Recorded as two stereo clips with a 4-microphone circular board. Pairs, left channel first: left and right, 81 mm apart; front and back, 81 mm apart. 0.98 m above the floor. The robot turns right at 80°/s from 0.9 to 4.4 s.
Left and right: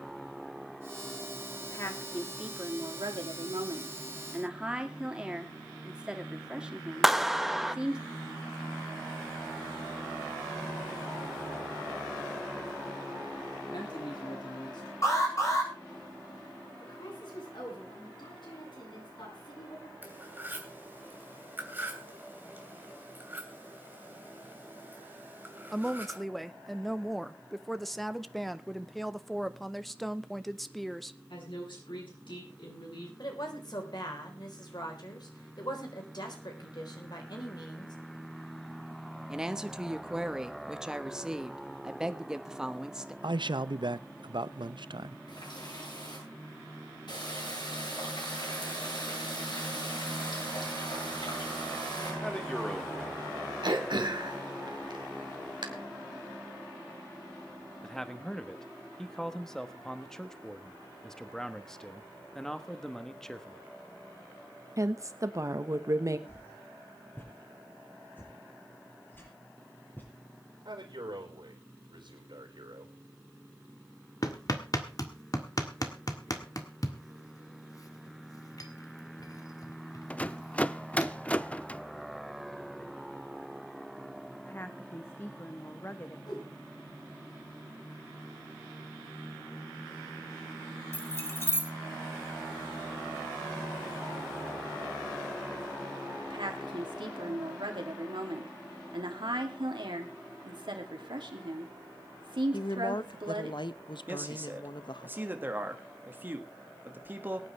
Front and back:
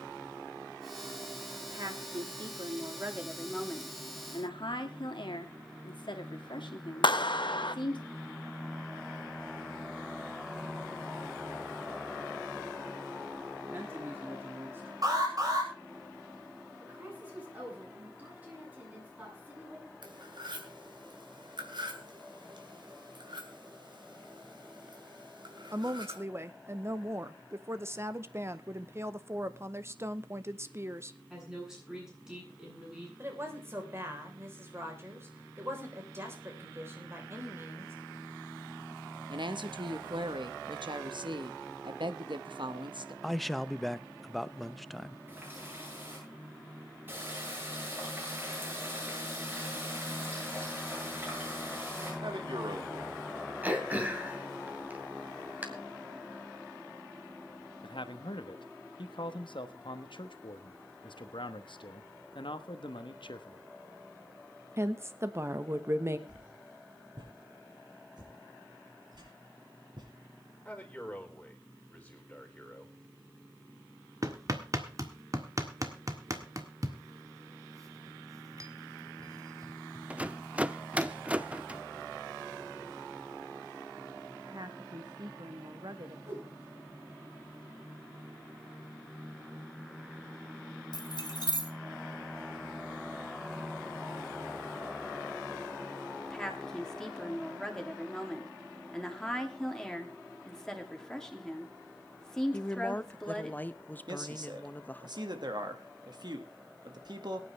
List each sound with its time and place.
1.6 s a woman speaking: 125° left, 2 m; by 8.0 s 10° right, 2 m
7.0 s a clap: 5° right, 0.9 m
13.7 s a man speaking: 115° left, 1.9 m
15.0 s an alarm: 135° left, 7 m
16.8 s a woman speaking: 110° left, 8 m
20.0 s cutlery clinking: 155° right, 3 m
25.7 s a woman speaking: 175° left, 0.8 m
31.3 s a woman speaking: 100° left, 9 m
33.2 s a woman speaking: 120° left, 4 m
39.3 s a woman speaking: 175° right, 1.1 m
43.2 s a man speaking: 90° right, 0.6 m
45.3 s a running tap: 115° left, 9 m
52.2 s a man speaking: 170° left, 2 m
53.6 s throat clearing: 110° right, 2.5 m
57.8 s a man speaking: 5° left, 1.0 m
64.8 s a woman speaking: 130° right, 1.1 m
66.3 s a whoosh: 155° left, 5 m
70.7 s a man speaking: 75° right, 4 m
74.2 s hammering: 135° left, 1.6 m
80.1 s a rattle: 135° left, 0.5 m
84.4 s a woman speaking: 150° left, 0.9 m
86.3 s a whoosh: 120° left, 5 m
90.9 s keys jangling: 30° left, 3 m
96.2 s a woman speaking: 85° right, 2.5 m
102.5 s a woman speaking: 70° left, 0.6 m
104.1 s a man speaking: 155° right, 1.8 m